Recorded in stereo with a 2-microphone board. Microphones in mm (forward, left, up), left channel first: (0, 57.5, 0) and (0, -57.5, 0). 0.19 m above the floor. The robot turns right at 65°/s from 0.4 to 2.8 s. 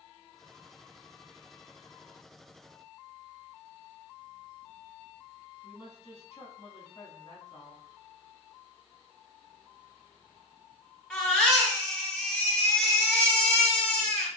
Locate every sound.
5.6 s a woman speaking: 35° left (ahead or behind), 1.2 m
11.1 s a baby crying: 5° left (ahead or behind), 2 m